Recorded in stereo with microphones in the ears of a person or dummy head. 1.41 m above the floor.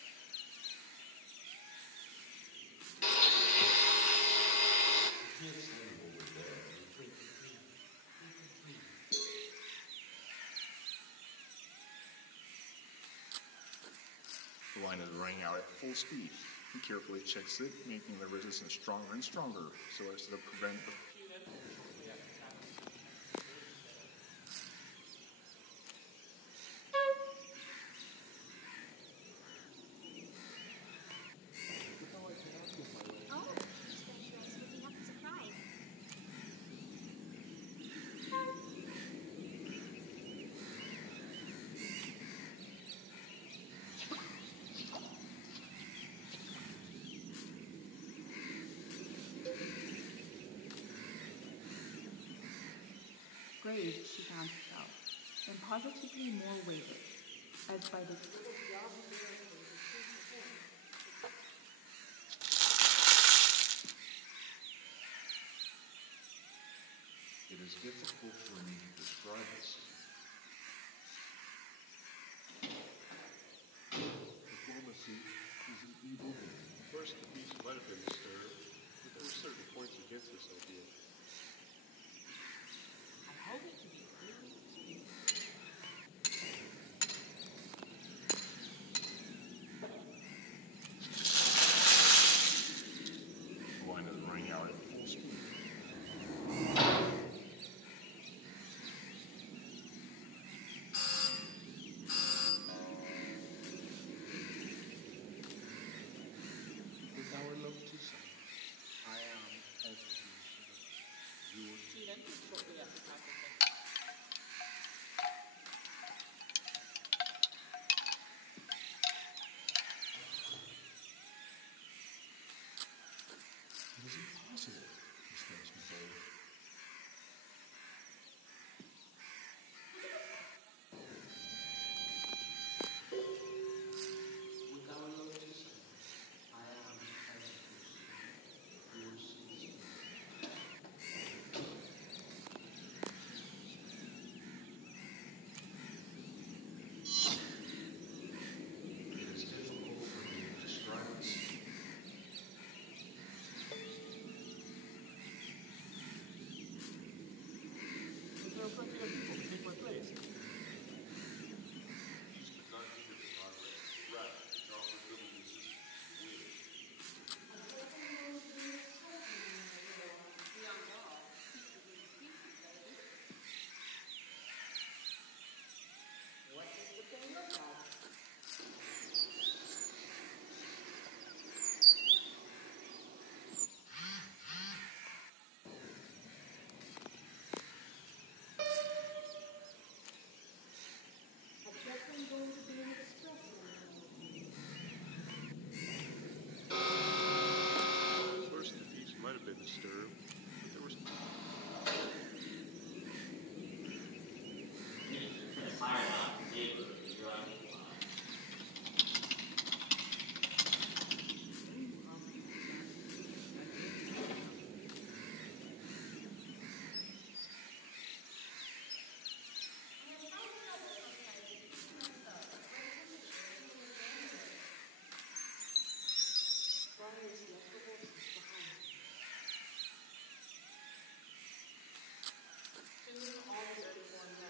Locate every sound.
3.0 s a blender: 40° left (ahead or behind), 1.7 m
5.2 s a man speaking: 85° left, 3.5 m
6.9 s a man speaking: 80° left, 4 m
9.1 s a cowbell: 50° left (ahead or behind), 9.5 m
14.8 s a man speaking: 60° left (ahead or behind), 0.9 m
21.1 s a woman speaking: 50° left (ahead or behind), 8 m
26.9 s a flute: centre (ahead or behind), 0.7 m
32.0 s a man speaking: 55° left (ahead or behind), 3 m
33.3 s a woman speaking: 70° right (ahead or behind), 1.0 m
38.3 s a flute: 55° left (ahead or behind), 1.0 m
43.8 s footsteps: 40° left (ahead or behind), 1.9 m; by 46.9 s 55° left (ahead or behind), 5 m
49.5 s a cowbell: 5° left (ahead or behind), 1.1 m
53.6 s a woman speaking: 70° left (ahead or behind), 0.7 m
58.3 s a woman speaking: 50° left (ahead or behind), 4.5 m
61.2 s crumpling: 75° right (ahead or behind), 0.6 m
67.5 s a man speaking: 50° left (ahead or behind), 2 m
72.5 s a door slam: 70° left (ahead or behind), 6 m
74.5 s a man speaking: 60° left (ahead or behind), 1.3 m
76.9 s a man speaking: 35° left (ahead or behind), 2 m
83.3 s a man speaking: 35° left (ahead or behind), 1.0 m
85.3 s hammering: 80° left, 5 m
89.8 s crumpling: 90° left, 5 m
93.8 s a man speaking: 45° left (ahead or behind), 1.1 m
95.9 s a sliding door: 25° left (ahead or behind), 8.5 m
100.9 s a doorbell: 45° left (ahead or behind), 1.6 m
102.7 s a guitar: 75° left (ahead or behind), 7.5 m
107.1 s a man speaking: 20° right (ahead or behind), 1.6 m
111.9 s a woman speaking: 25° right (ahead or behind), 1.9 m
113.6 s a chime: 60° left (ahead or behind), 0.7 m
120.1 s dripping: 30° left (ahead or behind), 3 m
124.0 s a man speaking: 60° right (ahead or behind), 1.9 m
129.9 s a giggle: 60° left (ahead or behind), 7.5 m
131.3 s a violin: 60° right (ahead or behind), 0.8 m
133.1 s a bell: 70° left (ahead or behind), 9.5 m
134.7 s a man speaking: 60° left (ahead or behind), 10 m
140.3 s a door slam: 55° left (ahead or behind), 2.5 m
147.1 s a thud: 30° right (ahead or behind), 1.7 m
149.2 s a man speaking: 90° left, 8 m
153.7 s a bell: 35° left (ahead or behind), 0.7 m
158.4 s a man speaking: 85° right, 0.9 m
162.3 s a man speaking: 65° left (ahead or behind), 4.5 m
167.5 s a woman speaking: 70° left (ahead or behind), 7 m
170.5 s a woman speaking: 55° left (ahead or behind), 8 m
176.5 s a woman speaking: 35° left (ahead or behind), 4 m
178.6 s a bird: 55° right (ahead or behind), 0.7 m
183.8 s a phone buzzing: 40° left (ahead or behind), 0.7 m
188.6 s a piano: 65° right (ahead or behind), 1.1 m
191.6 s a woman speaking: 55° left (ahead or behind), 3 m
194.1 s breathing: 75° left (ahead or behind), 0.7 m
196.7 s an alarm: 30° left (ahead or behind), 9.5 m
198.5 s a man speaking: 65° right (ahead or behind), 0.6 m
201.1 s a sliding door: 75° left (ahead or behind), 8.5 m
205.0 s a man speaking: 65° left (ahead or behind), 9.5 m
208.0 s writing: 45° left (ahead or behind), 2.5 m
211.5 s a man speaking: 80° left, 1.2 m
214.1 s a drawer: 40° left (ahead or behind), 0.7 m
216.9 s dishes clattering: 50° left (ahead or behind), 1.0 m
220.0 s a woman speaking: 80° left, 7.5 m
225.4 s a chime: 20° left (ahead or behind), 1.2 m
227.0 s a woman speaking: 80° left, 5 m
233.0 s a woman speaking: 90° left, 7.5 m